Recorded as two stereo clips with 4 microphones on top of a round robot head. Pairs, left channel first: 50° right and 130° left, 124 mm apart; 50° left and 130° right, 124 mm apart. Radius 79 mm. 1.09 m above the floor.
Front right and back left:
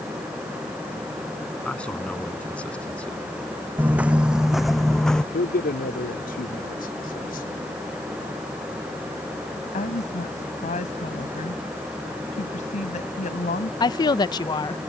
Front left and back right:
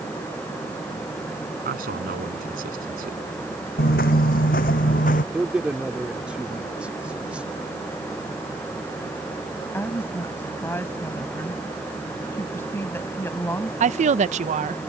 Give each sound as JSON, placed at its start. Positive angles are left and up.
{"t": 1.6, "sound": "a man speaking", "azimuth_deg": -135}
{"t": 3.8, "sound": "footsteps", "azimuth_deg": 50}
{"t": 5.3, "sound": "a man speaking", "azimuth_deg": -45}
{"t": 9.7, "sound": "a woman speaking", "azimuth_deg": -20}
{"t": 13.8, "sound": "a woman speaking", "azimuth_deg": -110}